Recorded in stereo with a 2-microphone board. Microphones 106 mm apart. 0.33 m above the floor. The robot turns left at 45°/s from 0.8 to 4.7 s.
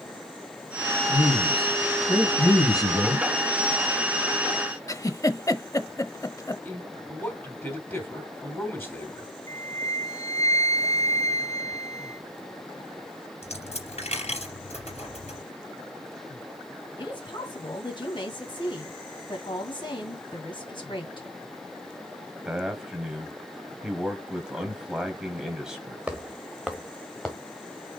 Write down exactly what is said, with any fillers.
What mood is he in? What did it differ from Roman slavery? It is possible that you may succeed, but all the same, the risk is great. That afternoon, he worked with unflagging industry.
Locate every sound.
1.1 s a man speaking: 120° left, 1.7 m; by 3.3 s 20° left, 1.7 m
4.9 s a giggle: 30° left (ahead or behind), 0.7 m
6.7 s a man speaking: 25° left (ahead or behind), 3.5 m
9.5 s a flute: 35° left (ahead or behind), 0.8 m
13.4 s a dropped coin: 80° left, 3.5 m
17.0 s a woman speaking: 45° left (ahead or behind), 2 m
22.4 s a man speaking: 5° right (ahead or behind), 2 m
26.1 s footsteps: 10° right (ahead or behind), 1.6 m; by 27.4 s 10° left (ahead or behind), 2 m